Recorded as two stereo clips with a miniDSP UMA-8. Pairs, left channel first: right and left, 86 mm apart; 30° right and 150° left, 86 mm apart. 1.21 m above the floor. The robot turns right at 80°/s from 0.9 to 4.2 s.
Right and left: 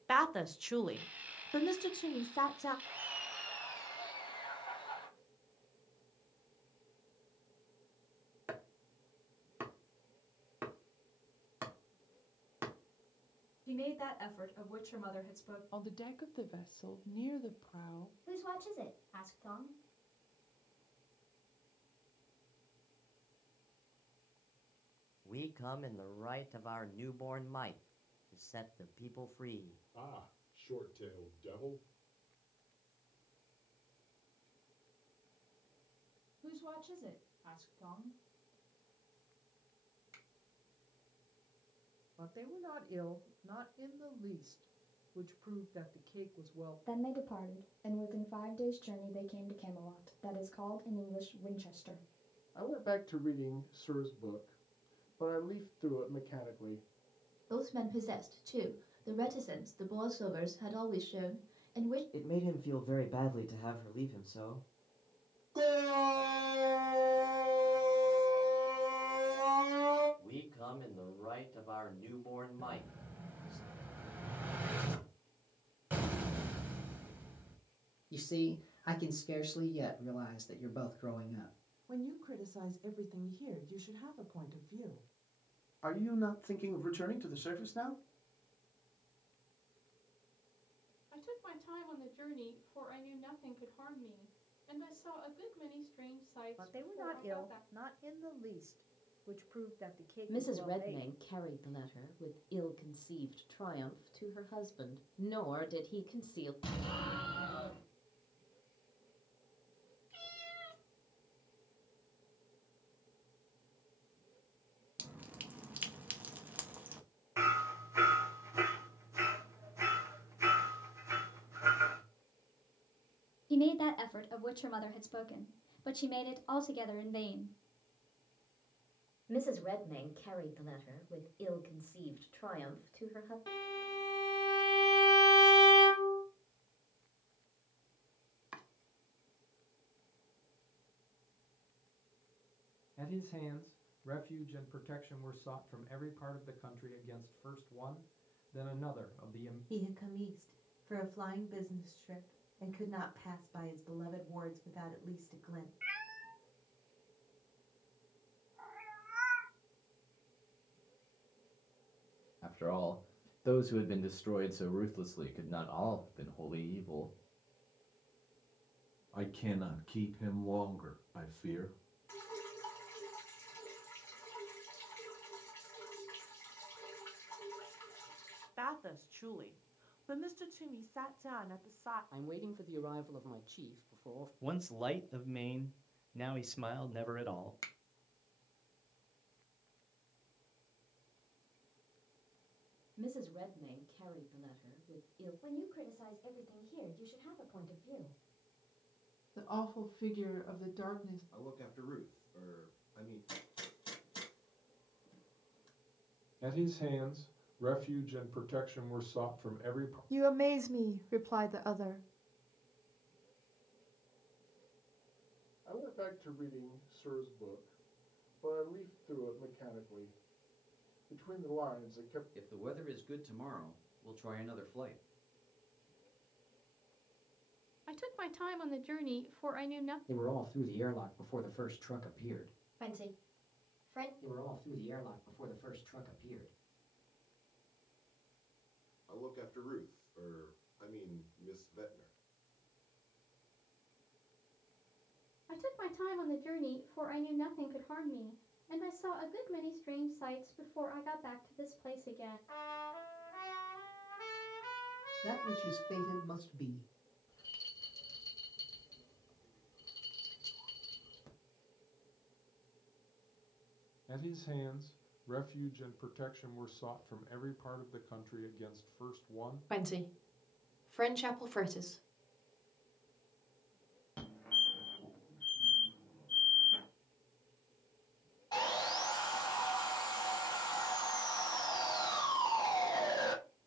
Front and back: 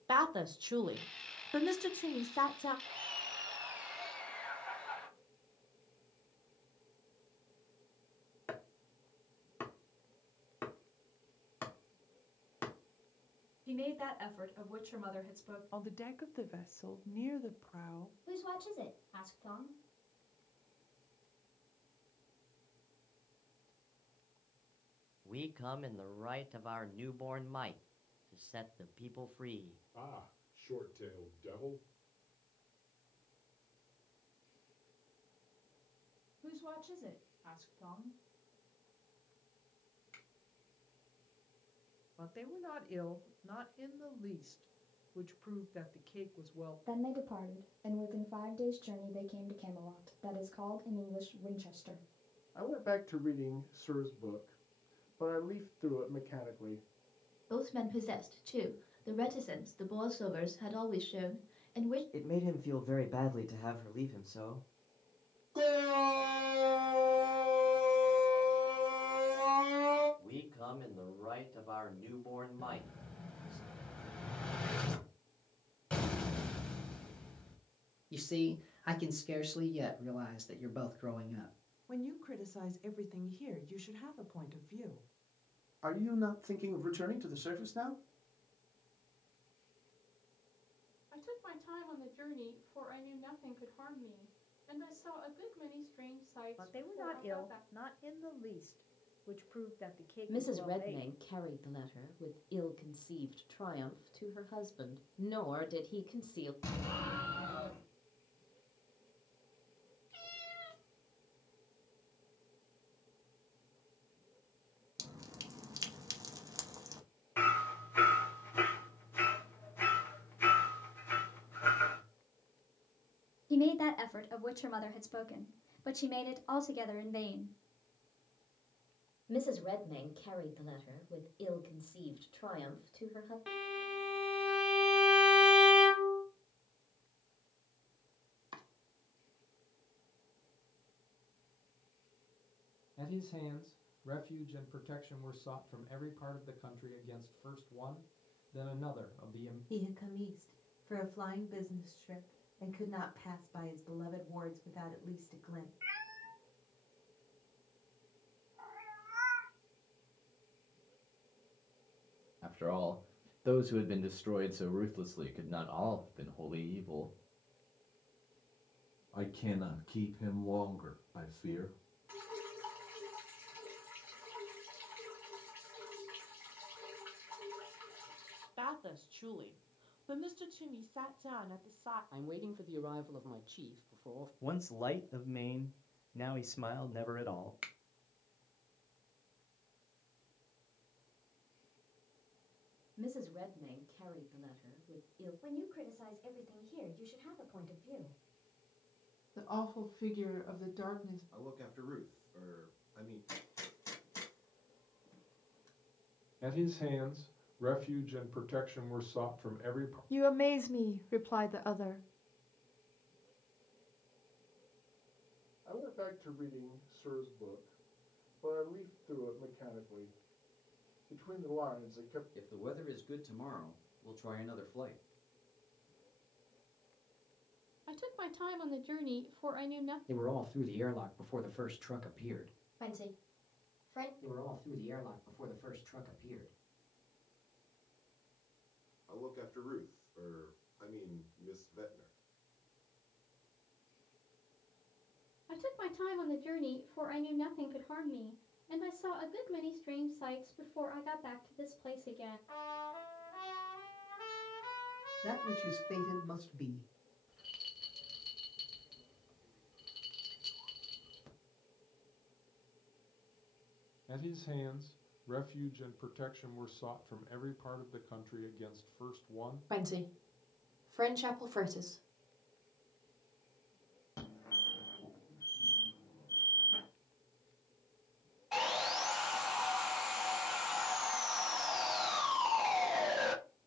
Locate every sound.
0.1 s a woman speaking: 175° left, 0.6 m; by 2.8 s 40° right, 0.6 m
2.9 s laughter: 145° left, 1.3 m; by 5.1 s 110° right, 1.3 m
8.5 s chopping: 30° left, 1.1 m
13.7 s a woman speaking: 140° right, 2.5 m
15.7 s a woman speaking: 90° right, 0.5 m
18.3 s a woman speaking: 25° right, 1.6 m
25.2 s a man speaking: 140° right, 0.5 m
29.9 s a man speaking: 90° right, 2 m
36.4 s a woman speaking: 85° left, 1.3 m
40.1 s a finger snap: 35° left, 2.5 m
42.2 s a woman speaking: 55° left, 0.9 m
46.9 s a woman speaking: 150° right, 0.9 m
52.5 s a man speaking: 80° right, 1.0 m
57.5 s a woman speaking: 45° left, 1.5 m
62.1 s a man speaking: 80° right, 0.7 m
65.5 s a shout: 115° left, 1.0 m
70.2 s a man speaking: 70° right, 1.7 m
72.6 s an explosion: 40° left, 1.2 m
78.1 s a man speaking: 125° right, 0.9 m
81.9 s a woman speaking: 55° left, 1.1 m
85.8 s a man speaking: 155° right, 1.1 m
91.1 s a woman speaking: 80° right, 2 m
96.6 s a woman speaking: 35° left, 0.8 m
100.3 s a woman speaking: 60° right, 0.7 m
106.6 s an explosion: 85° right, 3 m
110.1 s a cat meowing: 25° left, 2.5 m
115.0 s dripping: 150° left, 0.8 m
117.4 s hammering: 35° left, 1.0 m
123.5 s a woman speaking: 75° right, 0.8 m
129.3 s a woman speaking: 20° right, 1.6 m
133.5 s a violin: 130° right, 1.3 m
138.5 s chopping: 165° left, 0.7 m
143.0 s a man speaking: 25° right, 0.9 m
149.7 s a woman speaking: 25° left, 1.3 m
155.8 s a cat meowing: 160° left, 0.6 m
162.4 s a man speaking: 145° right, 0.6 m
169.1 s a man speaking: straight ahead, 0.9 m
172.1 s dripping: 145° right, 2.5 m
178.6 s a woman speaking: 150° left, 0.7 m
182.1 s a woman speaking: 125° left, 0.7 m
184.4 s a man speaking: 10° left, 0.6 m
187.6 s a finger snap: 135° right, 0.7 m
193.0 s a woman speaking: 95° left, 1.0 m
195.4 s a woman speaking: 115° right, 2 m
199.4 s a woman speaking: 65° right, 1.3 m
201.3 s a man speaking: 125° right, 1.3 m
203.3 s a gunshot: 85° right, 3 m
206.4 s a man speaking: 75° left, 1.7 m
210.1 s a woman speaking: 35° left, 0.5 m
215.7 s a man speaking: 80° right, 2 m
222.3 s a man speaking: 15° left, 1.2 m
227.9 s a woman speaking: 170° left, 0.5 m
230.1 s a man speaking: 125° right, 1.4 m
232.8 s a woman speaking: 20° left, 2 m
234.2 s a man speaking: 80° right, 2.5 m
239.1 s a man speaking: 75° right, 2.5 m
245.5 s a woman speaking: 35° right, 0.9 m
252.5 s a trumpet: 55° right, 1.9 m
255.2 s a man speaking: 110° right, 2 m
257.3 s a rattle: 125° right, 1.4 m
264.1 s a man speaking: 55° right, 0.9 m
269.7 s a woman speaking: 175° right, 1.1 m
274.2 s a fire alarm: 25° right, 1.3 m
278.5 s sawing: 125° right, 1.3 m